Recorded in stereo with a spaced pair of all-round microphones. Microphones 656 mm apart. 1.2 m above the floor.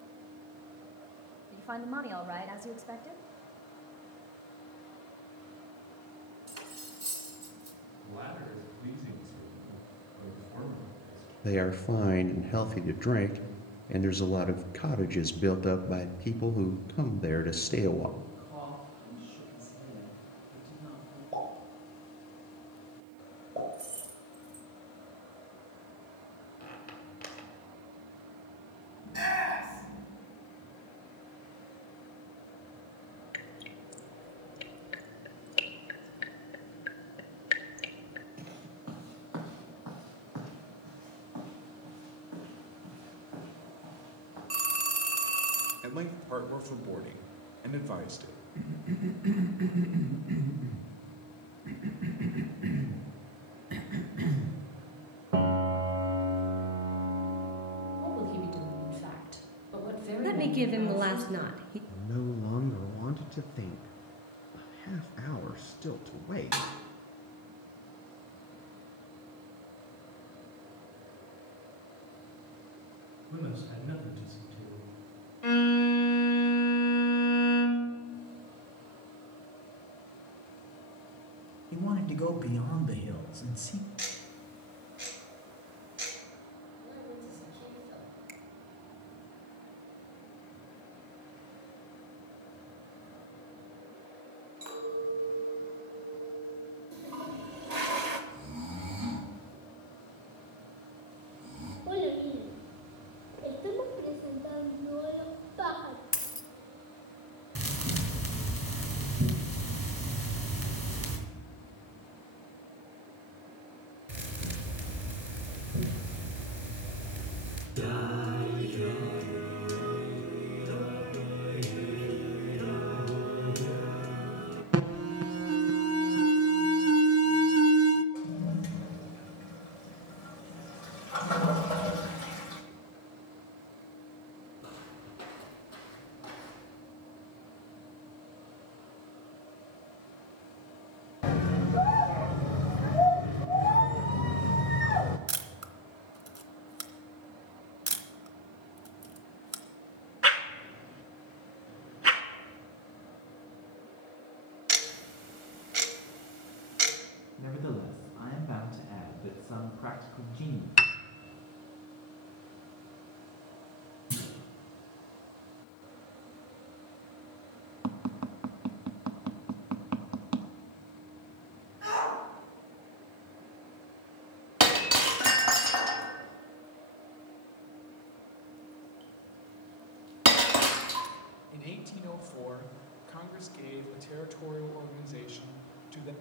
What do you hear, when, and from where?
1.5 s a woman speaking: 5° right (ahead or behind), 1.5 m
6.5 s cutlery clinking: 75° right (ahead or behind), 2.5 m
8.0 s a man speaking: 80° right, 6.5 m
11.4 s a man speaking: 15° left (ahead or behind), 0.9 m
18.2 s a woman speaking: 50° right (ahead or behind), 5.5 m
21.3 s a pop: 85° right, 7.5 m
23.7 s keys jangling: 75° right (ahead or behind), 2 m
26.6 s a squeak: 15° left (ahead or behind), 2 m
29.0 s a shout: 25° right (ahead or behind), 6.5 m
33.3 s dripping: 45° left (ahead or behind), 0.8 m
38.4 s footsteps: 15° right (ahead or behind), 1.7 m; by 44.4 s 45° right (ahead or behind), 7 m
44.5 s a phone ringing: 25° right (ahead or behind), 1.3 m
45.8 s a man speaking: 80° right, 1.6 m
48.5 s a cough: 35° right (ahead or behind), 1.2 m
55.3 s a piano: 60° right (ahead or behind), 1.5 m
58.0 s a woman speaking: 55° right (ahead or behind), 4.5 m
60.2 s a woman speaking: 15° right (ahead or behind), 1.4 m
61.9 s a man speaking: 20° left (ahead or behind), 0.5 m
66.5 s a snare drum: 40° right (ahead or behind), 2.5 m
73.3 s a man speaking: 30° right (ahead or behind), 5.5 m
75.4 s a violin: 55° left (ahead or behind), 1.6 m
81.7 s a man speaking: 20° left (ahead or behind), 1.9 m
84.0 s ticking: 15° right (ahead or behind), 4.5 m
86.8 s a man speaking: 15° right (ahead or behind), 6 m
88.3 s a finger snap: 85° right, 1.3 m
94.6 s a clink: 40° right (ahead or behind), 3.5 m
96.9 s a toilet flushing: 70° right (ahead or behind), 1.8 m
98.3 s snoring: 30° right (ahead or behind), 4.5 m
101.9 s a child speaking: 65° right (ahead or behind), 1.5 m
106.1 s a dropped coin: 40° left (ahead or behind), 1.6 m
107.5 s a thud: 20° right (ahead or behind), 2.5 m
114.1 s a thud: 75° right (ahead or behind), 4.5 m
117.8 s singing: 25° right (ahead or behind), 1.2 m
124.7 s an alarm: 25° right (ahead or behind), 0.5 m
128.1 s a toilet flushing: 65° left (ahead or behind), 1.8 m
134.6 s footsteps: 25° left (ahead or behind), 2.5 m
141.2 s a scream: 65° left (ahead or behind), 0.6 m
145.3 s a camera shutter: 25° right (ahead or behind), 1.0 m
150.2 s a whoosh: 20° right (ahead or behind), 0.9 m
154.7 s ticking: 50° right (ahead or behind), 1.1 m
157.4 s a man speaking: 25° left (ahead or behind), 1.3 m
160.8 s a piano: 40° left (ahead or behind), 0.6 m
164.1 s a clunk: 30° left (ahead or behind), 5 m
167.8 s tapping: 30° right (ahead or behind), 0.6 m
171.8 s a shout: 75° right (ahead or behind), 8.5 m
174.6 s breaking glass: 45° right (ahead or behind), 1.8 m
181.5 s a man speaking: 85° left, 2 m